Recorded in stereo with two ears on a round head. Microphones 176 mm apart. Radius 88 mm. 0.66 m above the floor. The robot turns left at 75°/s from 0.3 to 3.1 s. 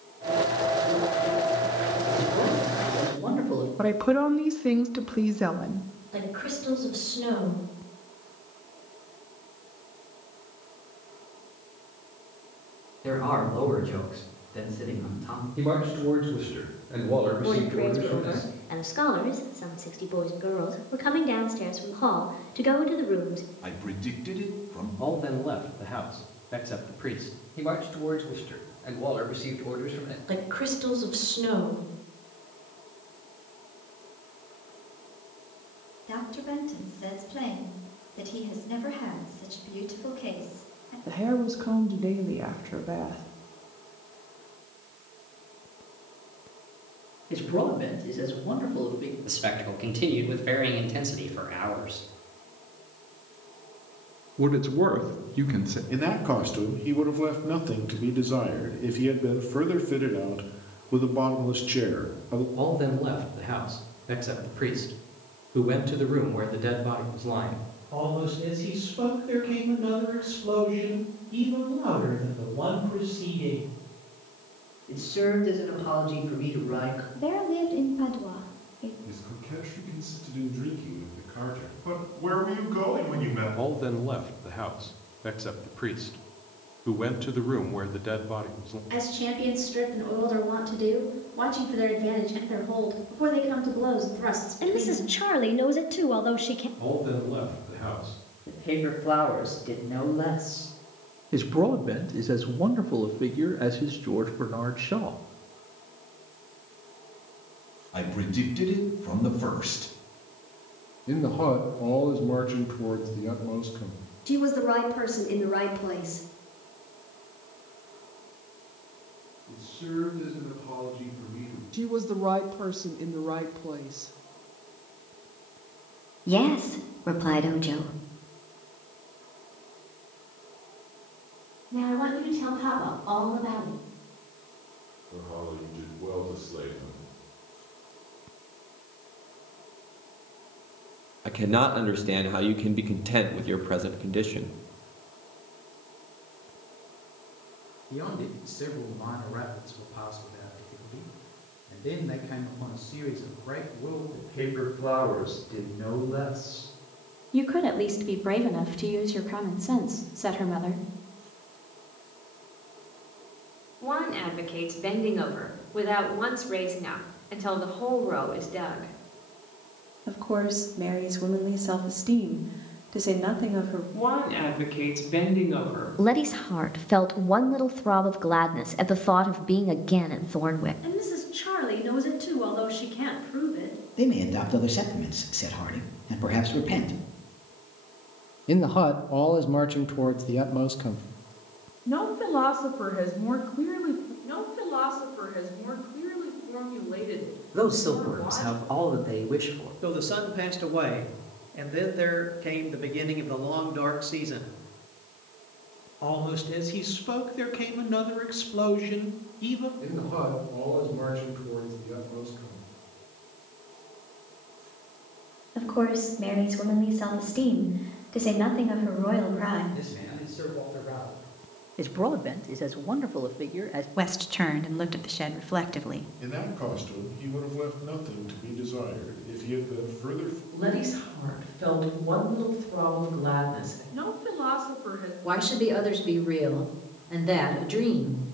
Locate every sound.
2.1 s a man speaking: 95° right, 3.5 m; by 3.7 s 165° right, 3.5 m
3.8 s a woman speaking: 5° right (ahead or behind), 0.6 m
6.1 s a woman speaking: 50° right (ahead or behind), 5.5 m
13.0 s a man speaking: 5° left (ahead or behind), 6.5 m
15.6 s a man speaking: 10° right (ahead or behind), 2.5 m
17.4 s a woman speaking: 45° left (ahead or behind), 1.6 m
23.6 s a man speaking: 5° left (ahead or behind), 1.2 m
25.0 s a man speaking: 10° left (ahead or behind), 1.7 m
27.6 s a man speaking: 10° left (ahead or behind), 3 m
30.3 s a woman speaking: 65° right (ahead or behind), 2 m
36.1 s a woman speaking: 65° left (ahead or behind), 3 m
41.1 s a woman speaking: 15° right (ahead or behind), 0.8 m
47.3 s a man speaking: 50° left (ahead or behind), 4 m
49.2 s a man speaking: 40° right (ahead or behind), 1.8 m
54.4 s a man speaking: 55° right (ahead or behind), 1.0 m
55.9 s a man speaking: 10° right (ahead or behind), 1.4 m
62.5 s a man speaking: 45° right (ahead or behind), 1.7 m
67.9 s a man speaking: 35° right (ahead or behind), 3 m
74.9 s a man speaking: 40° left (ahead or behind), 6 m
77.2 s a woman speaking: 30° left (ahead or behind), 1.2 m
79.0 s a man speaking: 70° right (ahead or behind), 3.5 m
81.8 s a man speaking: 75° right (ahead or behind), 5 m
83.5 s a man speaking: 5° left (ahead or behind), 1.2 m
88.9 s a woman speaking: 70° right (ahead or behind), 5 m
94.6 s a woman speaking: 35° left (ahead or behind), 0.7 m
96.8 s a man speaking: 70° right (ahead or behind), 5.5 m
98.5 s a woman speaking: 30° left (ahead or behind), 1.6 m
101.3 s a man speaking: 20° right (ahead or behind), 0.6 m
107.9 s a man speaking: 30° left (ahead or behind), 3 m
111.1 s a man speaking: 25° left (ahead or behind), 1.1 m
114.3 s a woman speaking: 50° left (ahead or behind), 1.4 m
119.5 s a man speaking: 40° right (ahead or behind), 5.5 m
121.7 s a woman speaking: 20° right (ahead or behind), 0.5 m
126.3 s a woman speaking: 10° left (ahead or behind), 1.2 m
131.7 s a woman speaking: 25° right (ahead or behind), 5.5 m
135.1 s a man speaking: 40° right (ahead or behind), 2 m
141.2 s a man speaking: 30° right (ahead or behind), 0.7 m
147.9 s a man speaking: 60° left (ahead or behind), 1.6 m
154.1 s a woman speaking: 20° left (ahead or behind), 5.5 m
157.3 s a woman speaking: centre (ahead or behind), 1.4 m
163.8 s a woman speaking: 5° left (ahead or behind), 2.5 m
170.1 s a woman speaking: 20° right (ahead or behind), 1.2 m
173.9 s a woman speaking: 35° left (ahead or behind), 1.6 m
176.0 s a woman speaking: 5° left (ahead or behind), 0.6 m
180.8 s a woman speaking: 65° left (ahead or behind), 1.7 m
184.0 s a man speaking: 30° left (ahead or behind), 1.0 m
188.5 s a man speaking: 25° left (ahead or behind), 0.5 m
191.9 s a woman speaking: 15° left (ahead or behind), 1.1 m
194.2 s a woman speaking: 55° left (ahead or behind), 2.5 m
197.5 s a man speaking: 15° right (ahead or behind), 1.6 m
199.8 s a man speaking: 50° right (ahead or behind), 1.3 m
206.0 s a man speaking: 55° left (ahead or behind), 1.4 m
209.8 s a man speaking: 65° right (ahead or behind), 6.5 m
215.6 s a woman speaking: 5° left (ahead or behind), 2.5 m
219.7 s a man speaking: 55° left (ahead or behind), 1.9 m
221.8 s a man speaking: 15° right (ahead or behind), 0.6 m
224.0 s a woman speaking: centre (ahead or behind), 0.6 m
226.2 s a man speaking: 5° right (ahead or behind), 3 m
230.5 s a woman speaking: 60° right (ahead or behind), 4.5 m
233.9 s a woman speaking: 70° right (ahead or behind), 1.9 m
235.2 s a woman speaking: 5° right (ahead or behind), 2.5 m